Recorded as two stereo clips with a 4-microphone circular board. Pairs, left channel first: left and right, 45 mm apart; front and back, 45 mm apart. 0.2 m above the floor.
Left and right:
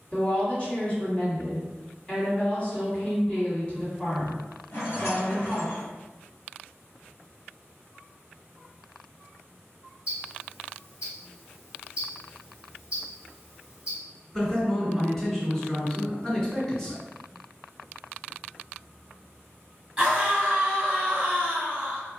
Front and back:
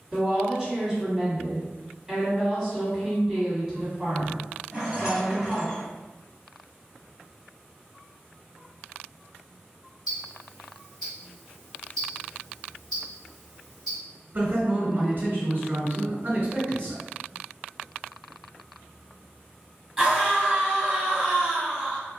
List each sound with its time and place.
0.1 s a woman speaking: 120° left, 1.7 m
4.7 s a rattle: 110° left, 1.5 m
10.1 s ticking: 80° left, 1.8 m
14.3 s a man speaking: 165° left, 2.0 m
20.0 s a scream: 125° right, 1.1 m